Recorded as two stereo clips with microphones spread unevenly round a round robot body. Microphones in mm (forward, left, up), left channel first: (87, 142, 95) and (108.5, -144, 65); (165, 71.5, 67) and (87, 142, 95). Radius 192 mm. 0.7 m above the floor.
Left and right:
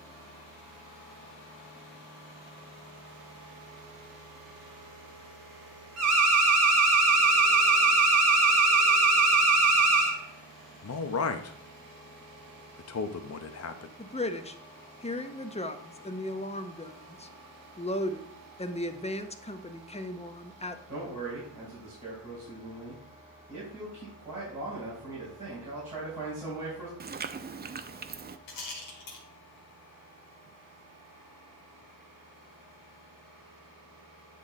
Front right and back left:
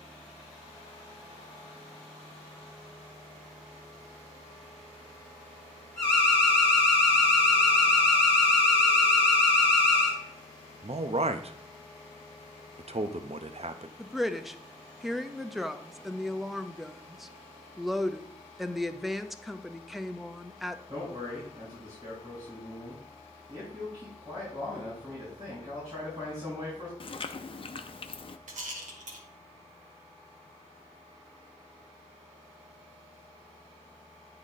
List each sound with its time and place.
6.0 s an alarm: 90° right, 1.9 m
10.8 s a man speaking: 110° left, 0.7 m
14.0 s a woman speaking: 25° left, 0.8 m
20.9 s a man speaking: 160° right, 4 m
27.0 s chewing: 30° right, 0.7 m
28.5 s a rattle: 140° left, 1.4 m